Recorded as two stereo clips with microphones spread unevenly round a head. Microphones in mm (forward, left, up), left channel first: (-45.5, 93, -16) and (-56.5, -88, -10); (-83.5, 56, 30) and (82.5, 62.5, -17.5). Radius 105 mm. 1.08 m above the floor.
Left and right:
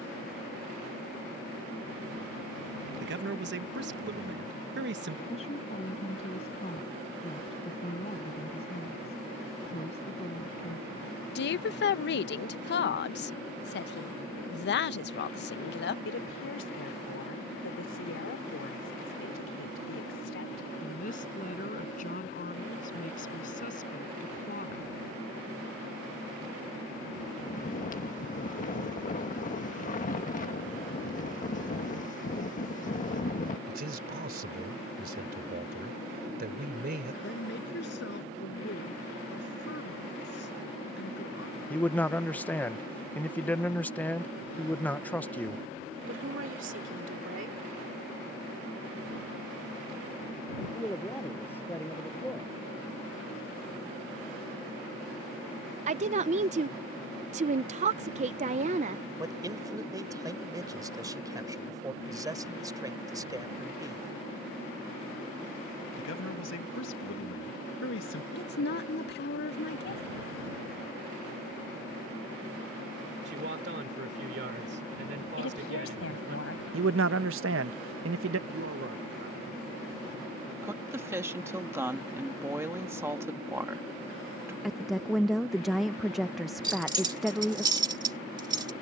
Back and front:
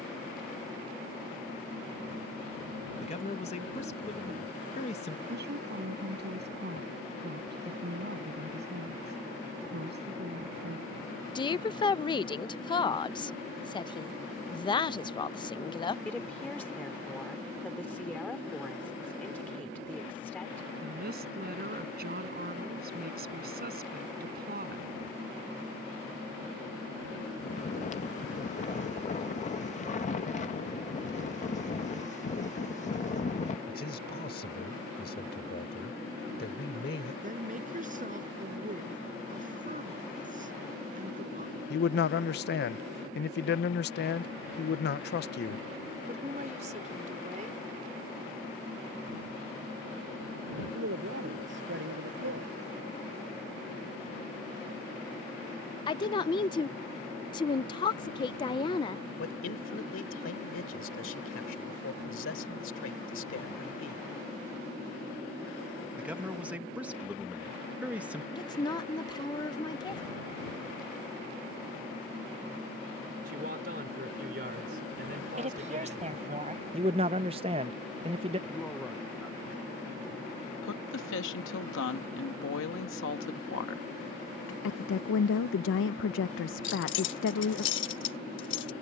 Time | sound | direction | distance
3.0 | a man speaking | 110° right | ?
5.3 | a woman speaking | 25° left | ?
11.3 | a woman speaking | 115° left | ?
16.1 | a woman speaking | 100° left | ?
20.8 | a woman speaking | 30° left | ?
27.4 | snoring | 130° left | ?
33.7 | a man speaking | 130° right | ?
37.2 | a woman speaking | 45° left | ?
41.7 | a man speaking | 165° left | ?
46.1 | a woman speaking | 55° right | ?
50.6 | a man speaking | 5° left | ?
55.9 | a woman speaking | 105° right | ?
59.2 | a man speaking | 165° right | ?
66.0 | a man speaking | 75° left | ?
68.3 | a woman speaking | 115° left | ?
73.2 | a man speaking | 50° right | ?
75.4 | a woman speaking | 50° left | ?
76.7 | a man speaking | 60° right | ?
78.5 | a man speaking | 85° right | ?
80.6 | a woman speaking | 170° right | ?
84.6 | a woman speaking | 175° left | ?
86.6 | keys jangling | 160° right | ?